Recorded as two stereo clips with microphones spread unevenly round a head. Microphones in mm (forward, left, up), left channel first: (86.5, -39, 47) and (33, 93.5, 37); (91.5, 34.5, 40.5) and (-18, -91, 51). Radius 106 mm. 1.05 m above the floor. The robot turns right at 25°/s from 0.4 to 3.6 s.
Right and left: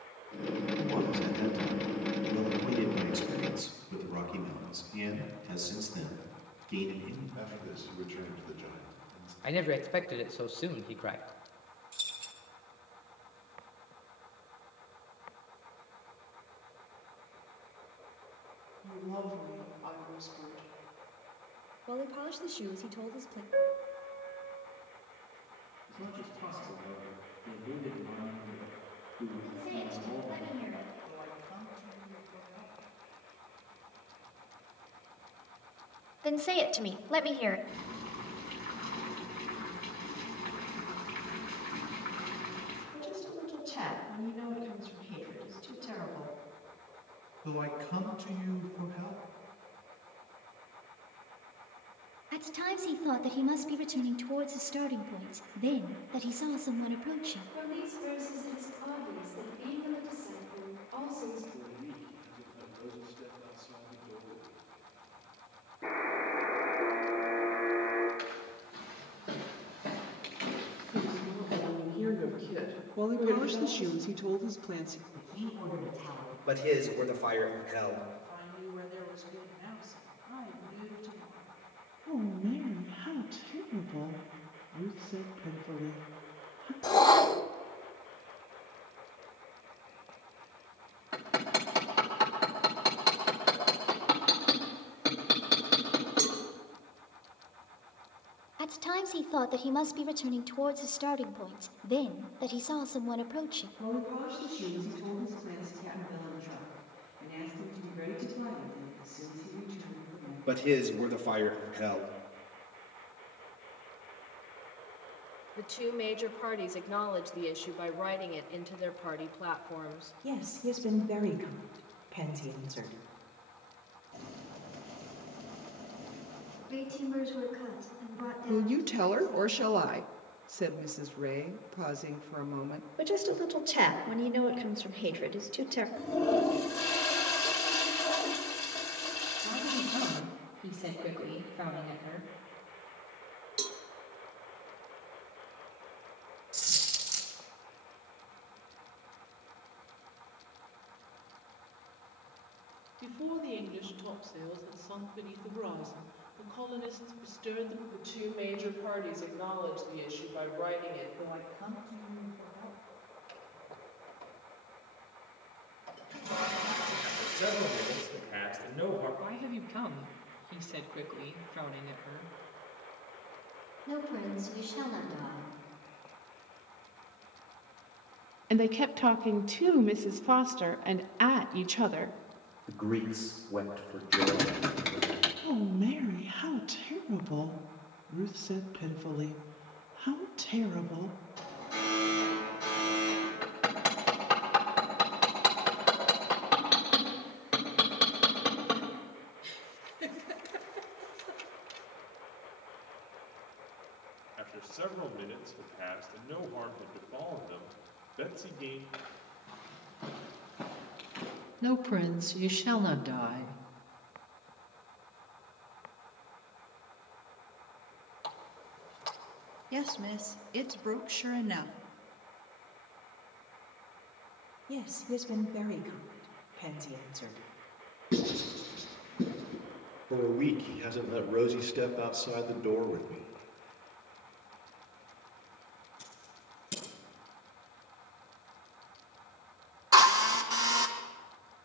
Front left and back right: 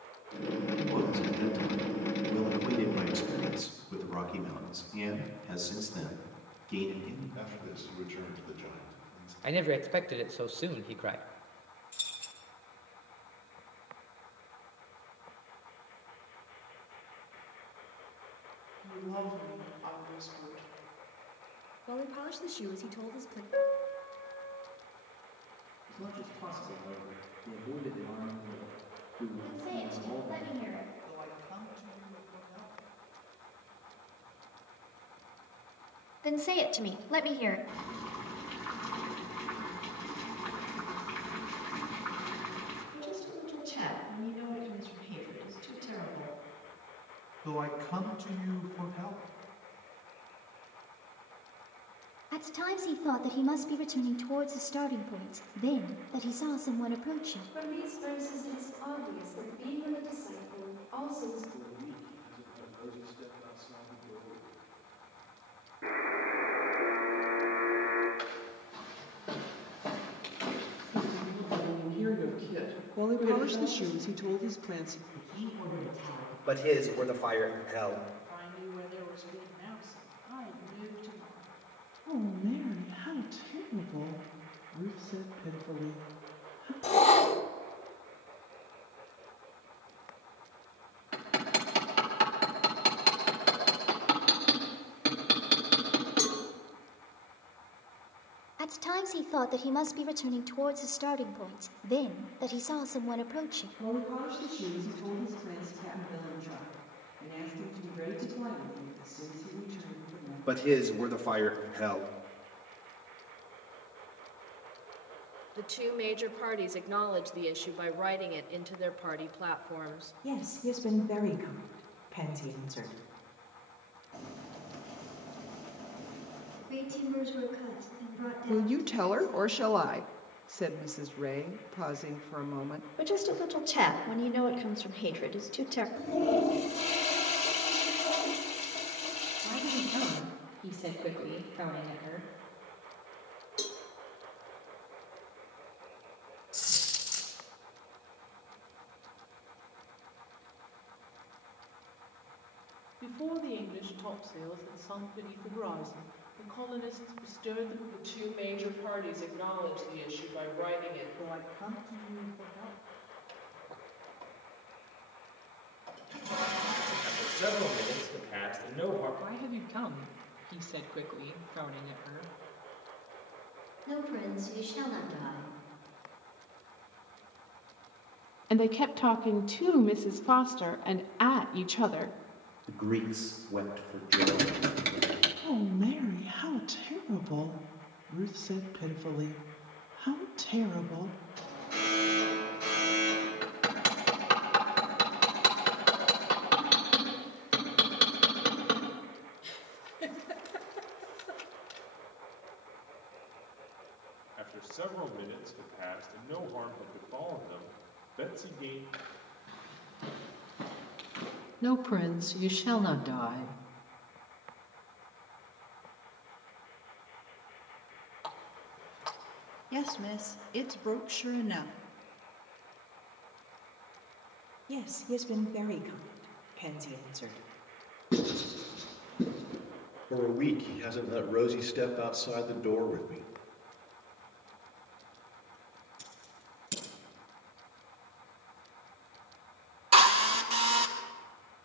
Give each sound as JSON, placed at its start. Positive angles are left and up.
{"t": 0.8, "sound": "a man speaking", "azimuth_deg": 50, "distance_m": 5.5}
{"t": 7.3, "sound": "a man speaking", "azimuth_deg": 165, "distance_m": 6.0}
{"t": 9.4, "sound": "a man speaking", "azimuth_deg": -100, "distance_m": 0.9}
{"t": 11.9, "sound": "keys jangling", "azimuth_deg": 150, "distance_m": 1.9}
{"t": 18.8, "sound": "a woman speaking", "azimuth_deg": 170, "distance_m": 9.0}
{"t": 21.9, "sound": "a woman speaking", "azimuth_deg": 85, "distance_m": 1.3}
{"t": 23.5, "sound": "a piano", "azimuth_deg": 110, "distance_m": 3.0}
{"t": 25.9, "sound": "a man speaking", "azimuth_deg": 155, "distance_m": 7.0}
{"t": 29.4, "sound": "a woman speaking", "azimuth_deg": 150, "distance_m": 6.0}
{"t": 31.1, "sound": "a man speaking", "azimuth_deg": 160, "distance_m": 7.5}
{"t": 36.2, "sound": "a woman speaking", "azimuth_deg": 15, "distance_m": 1.0}
{"t": 37.7, "sound": "boiling", "azimuth_deg": 125, "distance_m": 6.5}
{"t": 42.9, "sound": "a woman speaking", "azimuth_deg": -155, "distance_m": 8.0}
{"t": 47.4, "sound": "a man speaking", "azimuth_deg": 130, "distance_m": 9.0}
{"t": 52.3, "sound": "a woman speaking", "azimuth_deg": 120, "distance_m": 1.2}
{"t": 57.5, "sound": "a woman speaking", "azimuth_deg": 140, "distance_m": 4.0}
{"t": 61.5, "sound": "a man speaking", "azimuth_deg": 160, "distance_m": 10.0}
{"t": 65.8, "sound": "a buzzer", "azimuth_deg": -140, "distance_m": 9.0}
{"t": 68.2, "sound": "footsteps", "azimuth_deg": 140, "distance_m": 9.5}
{"t": 70.9, "sound": "a woman speaking", "azimuth_deg": -175, "distance_m": 10.0}
{"t": 73.0, "sound": "a woman speaking", "azimuth_deg": 155, "distance_m": 1.6}
{"t": 75.1, "sound": "a man speaking", "azimuth_deg": -150, "distance_m": 7.0}
{"t": 76.5, "sound": "a man speaking", "azimuth_deg": 130, "distance_m": 3.5}
{"t": 78.2, "sound": "a woman speaking", "azimuth_deg": 160, "distance_m": 7.5}
{"t": 82.1, "sound": "a woman speaking", "azimuth_deg": 160, "distance_m": 1.8}
{"t": 86.8, "sound": "a whoosh", "azimuth_deg": -5, "distance_m": 0.6}
{"t": 91.1, "sound": "hammering", "azimuth_deg": -175, "distance_m": 2.0}
{"t": 96.2, "sound": "a cowbell", "azimuth_deg": 90, "distance_m": 1.8}
{"t": 98.6, "sound": "a woman speaking", "azimuth_deg": -15, "distance_m": 0.8}
{"t": 103.8, "sound": "a woman speaking", "azimuth_deg": 155, "distance_m": 7.0}
{"t": 110.5, "sound": "a man speaking", "azimuth_deg": 145, "distance_m": 1.9}
{"t": 115.6, "sound": "a woman speaking", "azimuth_deg": -115, "distance_m": 0.8}
{"t": 120.2, "sound": "a woman speaking", "azimuth_deg": 105, "distance_m": 1.5}
{"t": 124.1, "sound": "boiling", "azimuth_deg": 140, "distance_m": 6.0}
{"t": 126.7, "sound": "a woman speaking", "azimuth_deg": -150, "distance_m": 8.5}
{"t": 128.5, "sound": "a woman speaking", "azimuth_deg": 140, "distance_m": 0.7}
{"t": 133.0, "sound": "a woman speaking", "azimuth_deg": 95, "distance_m": 1.4}
{"t": 136.0, "sound": "a toilet flushing", "azimuth_deg": 0, "distance_m": 1.1}
{"t": 139.4, "sound": "a woman speaking", "azimuth_deg": 170, "distance_m": 2.0}
{"t": 143.6, "sound": "a cowbell", "azimuth_deg": 125, "distance_m": 0.8}
{"t": 146.5, "sound": "a dropped coin", "azimuth_deg": 120, "distance_m": 2.5}
{"t": 153.0, "sound": "a woman speaking", "azimuth_deg": 125, "distance_m": 2.5}
{"t": 157.9, "sound": "a woman speaking", "azimuth_deg": 170, "distance_m": 5.0}
{"t": 161.2, "sound": "a man speaking", "azimuth_deg": 140, "distance_m": 2.5}
{"t": 163.3, "sound": "a toilet flushing", "azimuth_deg": 165, "distance_m": 2.5}
{"t": 167.0, "sound": "a man speaking", "azimuth_deg": 115, "distance_m": 4.5}
{"t": 169.2, "sound": "a woman speaking", "azimuth_deg": 160, "distance_m": 1.4}
{"t": 173.9, "sound": "a woman speaking", "azimuth_deg": 175, "distance_m": 8.5}
{"t": 178.5, "sound": "a woman speaking", "azimuth_deg": 100, "distance_m": 0.8}
{"t": 182.7, "sound": "a man speaking", "azimuth_deg": -160, "distance_m": 1.8}
{"t": 184.1, "sound": "typing on a keyboard", "azimuth_deg": -165, "distance_m": 1.1}
{"t": 185.4, "sound": "a woman speaking", "azimuth_deg": 155, "distance_m": 1.5}
{"t": 191.4, "sound": "an alarm", "azimuth_deg": -175, "distance_m": 4.5}
{"t": 193.4, "sound": "hammering", "azimuth_deg": -160, "distance_m": 2.5}
{"t": 199.4, "sound": "a giggle", "azimuth_deg": 105, "distance_m": 1.5}
{"t": 204.4, "sound": "a man speaking", "azimuth_deg": 155, "distance_m": 2.0}
{"t": 208.9, "sound": "footsteps", "azimuth_deg": -150, "distance_m": 5.5}
{"t": 211.6, "sound": "a woman speaking", "azimuth_deg": 110, "distance_m": 1.2}
{"t": 218.2, "sound": "a running tap", "azimuth_deg": 145, "distance_m": 1.1}
{"t": 219.7, "sound": "a woman speaking", "azimuth_deg": 100, "distance_m": 0.8}
{"t": 224.7, "sound": "a woman speaking", "azimuth_deg": 170, "distance_m": 2.0}
{"t": 228.1, "sound": "writing", "azimuth_deg": 125, "distance_m": 9.0}
{"t": 230.1, "sound": "a man speaking", "azimuth_deg": 100, "distance_m": 2.0}
{"t": 236.0, "sound": "scissors", "azimuth_deg": -145, "distance_m": 6.0}
{"t": 239.9, "sound": "a drill", "azimuth_deg": 175, "distance_m": 1.3}